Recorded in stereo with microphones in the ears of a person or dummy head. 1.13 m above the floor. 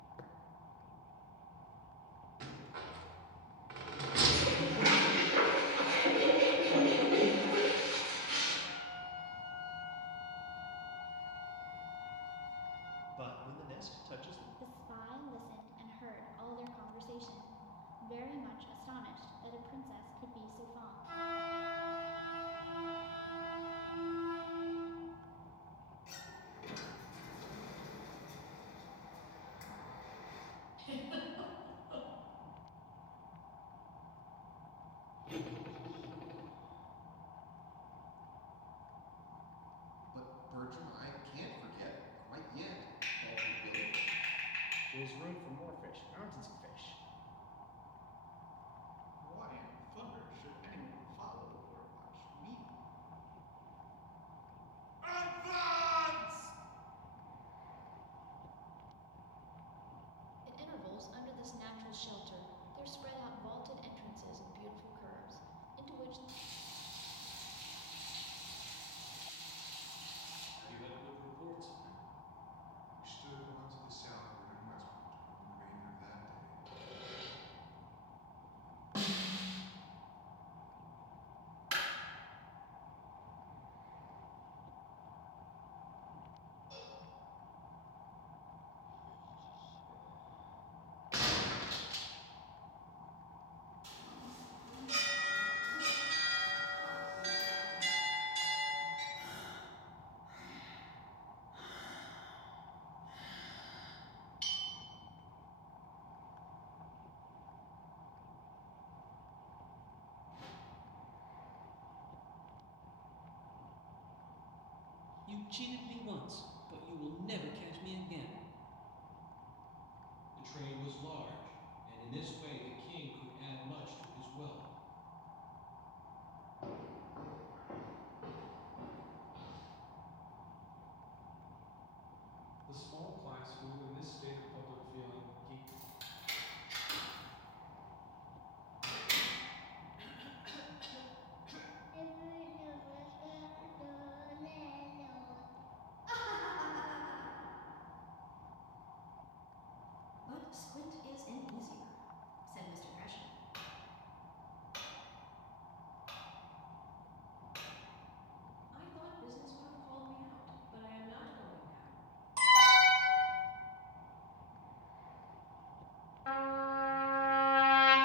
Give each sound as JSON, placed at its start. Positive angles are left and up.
{"t": 0.2, "sound": "tapping", "side_deg": 30, "distance_m": 0.5}
{"t": 2.4, "sound": "a rattle", "side_deg": -50, "distance_m": 0.6}
{"t": 4.3, "sound": "dishes clattering", "side_deg": -45, "distance_m": 1.2}
{"t": 8.7, "sound": "a flute", "side_deg": 55, "distance_m": 0.6}
{"t": 13.2, "sound": "a man speaking", "side_deg": -25, "distance_m": 0.7}
{"t": 14.6, "sound": "a woman speaking", "side_deg": -30, "distance_m": 0.5}
{"t": 21.0, "sound": "a flute", "side_deg": -10, "distance_m": 1.3}
{"t": 26.1, "sound": "a sliding door", "side_deg": 50, "distance_m": 1.0}
{"t": 30.8, "sound": "a giggle", "side_deg": -75, "distance_m": 2.0}
{"t": 35.3, "sound": "cutlery clinking", "side_deg": 5, "distance_m": 0.6}
{"t": 40.1, "sound": "a man speaking", "side_deg": -75, "distance_m": 1.6}
{"t": 43.0, "sound": "a clap", "side_deg": 15, "distance_m": 1.2}
{"t": 44.9, "sound": "a man speaking", "side_deg": 5, "distance_m": 0.7}
{"t": 49.2, "sound": "a man speaking", "side_deg": -65, "distance_m": 1.1}
{"t": 55.0, "sound": "a shout", "side_deg": -70, "distance_m": 1.1}
{"t": 60.5, "sound": "a woman speaking", "side_deg": -65, "distance_m": 0.7}
{"t": 66.3, "sound": "a running tap", "side_deg": -60, "distance_m": 1.6}
{"t": 70.6, "sound": "a man speaking", "side_deg": -50, "distance_m": 1.7}
{"t": 73.0, "sound": "a man speaking", "side_deg": -75, "distance_m": 2.0}
{"t": 76.7, "sound": "sawing", "side_deg": -35, "distance_m": 2.5}
{"t": 79.0, "sound": "a snare drum", "side_deg": -10, "distance_m": 0.8}
{"t": 81.7, "sound": "a clap", "side_deg": -85, "distance_m": 2.0}
{"t": 86.7, "sound": "a cowbell", "side_deg": -35, "distance_m": 2.5}
{"t": 91.1, "sound": "a gunshot", "side_deg": -15, "distance_m": 0.6}
{"t": 93.8, "sound": "a chime", "side_deg": -55, "distance_m": 2.0}
{"t": 99.2, "sound": "a gasp", "side_deg": 10, "distance_m": 2.5}
{"t": 104.4, "sound": "a bell", "side_deg": 5, "distance_m": 1.5}
{"t": 110.3, "sound": "a whoosh", "side_deg": 10, "distance_m": 1.3}
{"t": 115.3, "sound": "a man speaking", "side_deg": -30, "distance_m": 0.6}
{"t": 120.4, "sound": "a man speaking", "side_deg": 10, "distance_m": 2.5}
{"t": 126.6, "sound": "footsteps", "side_deg": 40, "distance_m": 1.5}
{"t": 132.7, "sound": "a man speaking", "side_deg": -20, "distance_m": 1.4}
{"t": 135.7, "sound": "keys jangling", "side_deg": -60, "distance_m": 1.6}
{"t": 140.0, "sound": "a cough", "side_deg": 0, "distance_m": 1.2}
{"t": 141.9, "sound": "singing", "side_deg": -5, "distance_m": 0.7}
{"t": 146.1, "sound": "laughter", "side_deg": -70, "distance_m": 1.3}
{"t": 150.3, "sound": "a woman speaking", "side_deg": 45, "distance_m": 1.5}
{"t": 153.5, "sound": "a clunk", "side_deg": 10, "distance_m": 2.5}
{"t": 158.7, "sound": "a woman speaking", "side_deg": -15, "distance_m": 2.0}
{"t": 162.4, "sound": "an alarm", "side_deg": -75, "distance_m": 2.5}
{"t": 166.3, "sound": "a trumpet", "side_deg": 25, "distance_m": 1.0}